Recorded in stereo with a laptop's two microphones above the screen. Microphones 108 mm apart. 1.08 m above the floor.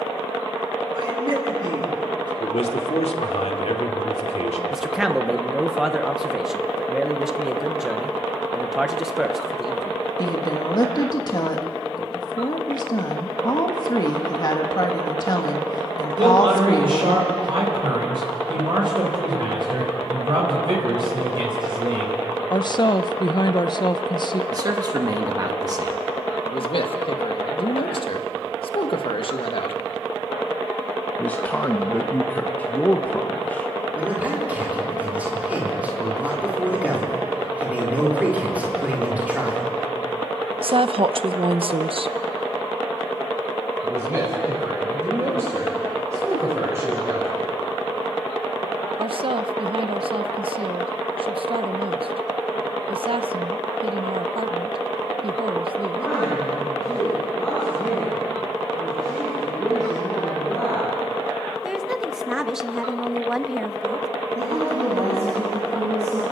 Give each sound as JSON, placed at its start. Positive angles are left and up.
{"t": 0.9, "sound": "a man speaking", "side_deg": -45, "distance_m": 8.0}
{"t": 2.4, "sound": "a man speaking", "side_deg": 90, "distance_m": 2.0}
{"t": 4.7, "sound": "a man speaking", "side_deg": -5, "distance_m": 1.0}
{"t": 10.2, "sound": "a woman speaking", "side_deg": 40, "distance_m": 1.6}
{"t": 16.2, "sound": "a man speaking", "side_deg": -50, "distance_m": 4.5}
{"t": 22.5, "sound": "a woman speaking", "side_deg": 45, "distance_m": 0.8}
{"t": 24.5, "sound": "a man speaking", "side_deg": -40, "distance_m": 1.1}
{"t": 26.5, "sound": "a man speaking", "side_deg": 55, "distance_m": 1.6}
{"t": 31.2, "sound": "a man speaking", "side_deg": 15, "distance_m": 1.2}
{"t": 34.0, "sound": "a man speaking", "side_deg": -15, "distance_m": 3.5}
{"t": 40.6, "sound": "a woman speaking", "side_deg": -60, "distance_m": 0.7}
{"t": 43.8, "sound": "a man speaking", "side_deg": -25, "distance_m": 5.5}
{"t": 49.0, "sound": "a woman speaking", "side_deg": -60, "distance_m": 0.7}
{"t": 56.0, "sound": "a woman speaking", "side_deg": 5, "distance_m": 8.0}
{"t": 61.6, "sound": "a woman speaking", "side_deg": -5, "distance_m": 1.3}
{"t": 64.3, "sound": "a woman speaking", "side_deg": -75, "distance_m": 9.0}